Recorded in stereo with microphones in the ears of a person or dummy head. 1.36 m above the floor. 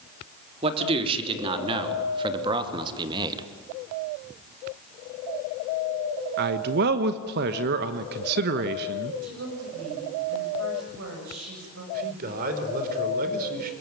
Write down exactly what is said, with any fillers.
What to do she did not know, for the broth must be made. I dwell with pleasure on the consideration. She looked at me, and the first words she spoke. If he died and left her a legacy, she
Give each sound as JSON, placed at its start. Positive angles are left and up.
{"t": 0.6, "sound": "a man speaking", "side_deg": -35, "distance_m": 3.5}
{"t": 6.4, "sound": "a man speaking", "side_deg": -60, "distance_m": 1.2}
{"t": 9.2, "sound": "a woman speaking", "side_deg": -80, "distance_m": 8.5}
{"t": 11.9, "sound": "a man speaking", "side_deg": -55, "distance_m": 4.0}